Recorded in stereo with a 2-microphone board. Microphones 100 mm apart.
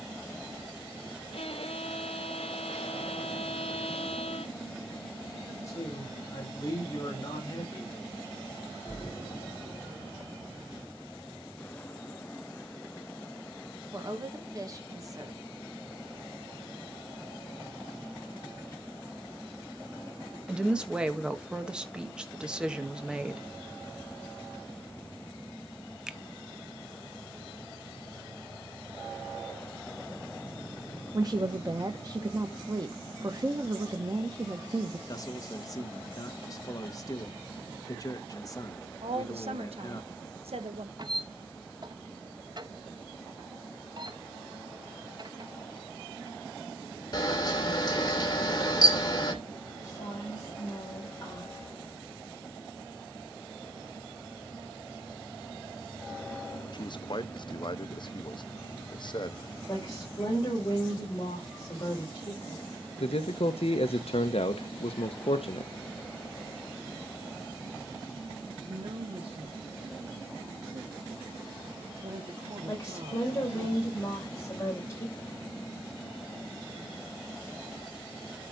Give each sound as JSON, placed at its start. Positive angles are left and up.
{"t": 1.3, "sound": "a violin", "side_deg": 75, "distance_m": 0.5}
{"t": 5.7, "sound": "a man speaking", "side_deg": 35, "distance_m": 4.5}
{"t": 8.8, "sound": "a splash", "side_deg": 35, "distance_m": 7.0}
{"t": 13.9, "sound": "a woman speaking", "side_deg": -35, "distance_m": 1.8}
{"t": 20.5, "sound": "a woman speaking", "side_deg": -10, "distance_m": 1.3}
{"t": 26.1, "sound": "a finger snap", "side_deg": -5, "distance_m": 0.6}
{"t": 31.1, "sound": "a woman speaking", "side_deg": -40, "distance_m": 1.0}
{"t": 35.1, "sound": "a man speaking", "side_deg": 35, "distance_m": 1.4}
{"t": 39.0, "sound": "a woman speaking", "side_deg": -80, "distance_m": 1.1}
{"t": 41.0, "sound": "a squeak", "side_deg": -45, "distance_m": 0.9}
{"t": 47.1, "sound": "a camera shutter", "side_deg": 45, "distance_m": 3.0}
{"t": 49.8, "sound": "a woman speaking", "side_deg": 35, "distance_m": 6.0}
{"t": 56.7, "sound": "a man speaking", "side_deg": 50, "distance_m": 0.8}
{"t": 59.7, "sound": "a woman speaking", "side_deg": 35, "distance_m": 6.5}
{"t": 63.0, "sound": "a man speaking", "side_deg": 75, "distance_m": 0.7}
{"t": 68.6, "sound": "a woman speaking", "side_deg": -80, "distance_m": 1.7}
{"t": 72.7, "sound": "a woman speaking", "side_deg": 35, "distance_m": 5.5}